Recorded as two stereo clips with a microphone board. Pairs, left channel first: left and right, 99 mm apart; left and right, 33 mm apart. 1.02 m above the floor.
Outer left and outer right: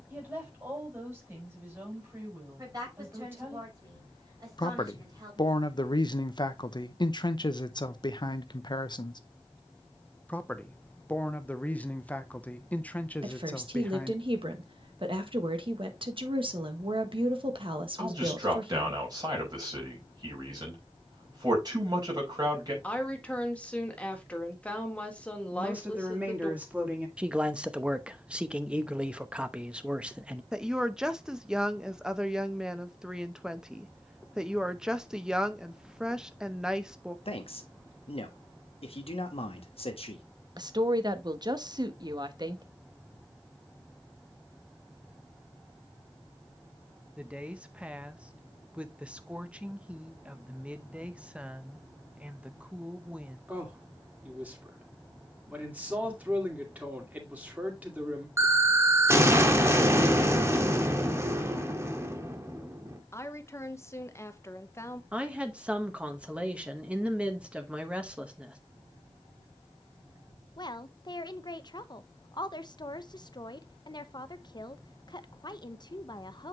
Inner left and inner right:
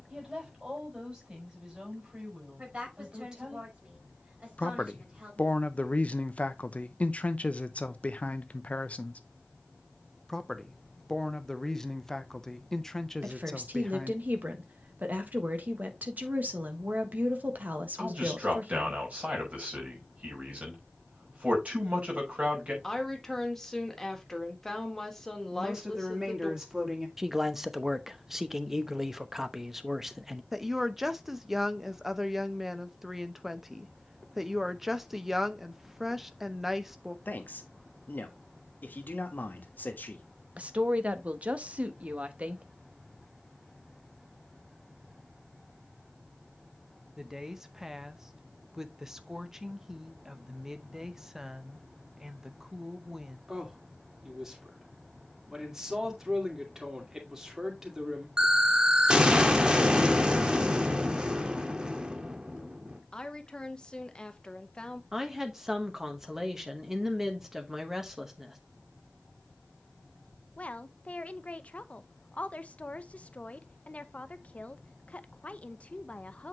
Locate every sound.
0.1 s a woman speaking: 25° right (ahead or behind), 5.5 m
2.6 s a woman speaking: 40° right (ahead or behind), 4.5 m
4.6 s a man speaking: 50° left (ahead or behind), 0.7 m
10.3 s a man speaking: 15° left (ahead or behind), 0.7 m
13.2 s a woman speaking: 60° right (ahead or behind), 1.5 m
18.0 s a man speaking: 45° right (ahead or behind), 5 m
22.8 s a woman speaking: 10° left (ahead or behind), 1.7 m
25.5 s a woman speaking: 15° right (ahead or behind), 2 m
27.2 s a man speaking: 10° right (ahead or behind), 0.8 m
30.5 s a woman speaking: 5° right (ahead or behind), 0.7 m
37.2 s a man speaking: 70° left (ahead or behind), 1.3 m
40.6 s a woman speaking: 45° right (ahead or behind), 1.0 m
47.2 s a woman speaking: 10° right (ahead or behind), 0.8 m
53.5 s a man speaking: 15° right (ahead or behind), 2 m
58.4 s an explosion: 25° right (ahead or behind), 1.1 m
63.1 s a woman speaking: 30° left (ahead or behind), 0.9 m
65.1 s a woman speaking: 10° right (ahead or behind), 1.2 m
70.6 s a woman speaking: 45° left (ahead or behind), 0.7 m